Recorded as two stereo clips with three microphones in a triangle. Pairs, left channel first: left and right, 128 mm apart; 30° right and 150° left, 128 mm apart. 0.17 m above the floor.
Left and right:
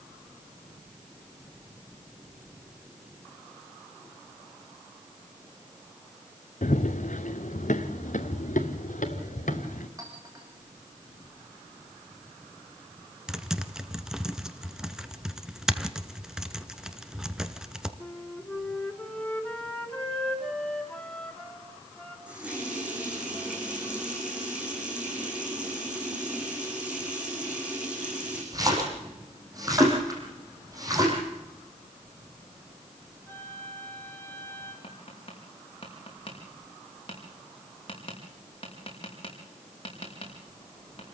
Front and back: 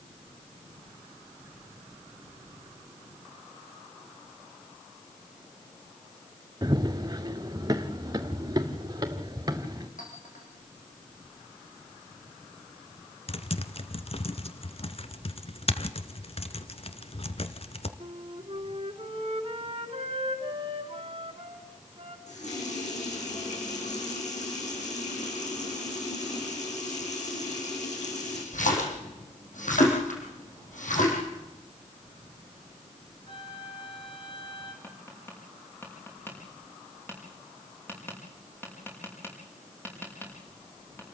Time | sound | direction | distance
6.6 | running footsteps | 95° left | 0.9 m
10.0 | a clink | 30° right | 5.5 m
13.3 | typing on a keyboard | 5° right | 1.1 m
18.0 | a flute | 170° left | 2.0 m
22.3 | a running tap | 10° right | 7 m
28.5 | a splash | 30° right | 5 m
33.3 | a flute | 20° left | 4.5 m
34.8 | tapping | 45° left | 5.5 m